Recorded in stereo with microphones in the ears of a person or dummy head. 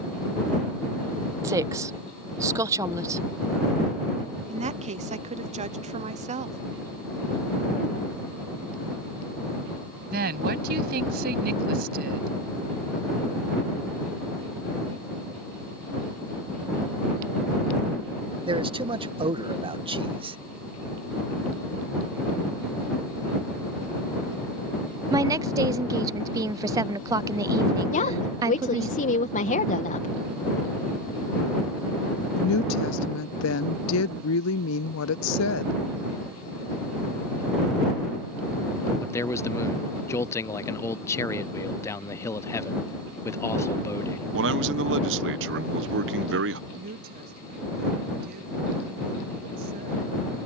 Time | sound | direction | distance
1.4 | a woman speaking | 20° right (ahead or behind) | ?
4.5 | a woman speaking | 35° right (ahead or behind) | ?
10.1 | a woman speaking | 55° right (ahead or behind) | ?
18.5 | a man speaking | 25° right (ahead or behind) | ?
25.1 | a woman speaking | 20° right (ahead or behind) | ?
27.9 | a woman speaking | 40° left (ahead or behind) | ?
32.4 | a woman speaking | 75° left (ahead or behind) | ?
39.0 | a man speaking | 15° left (ahead or behind) | ?
44.3 | a man speaking | 70° right (ahead or behind) | ?
46.7 | a woman speaking | 45° right (ahead or behind) | ?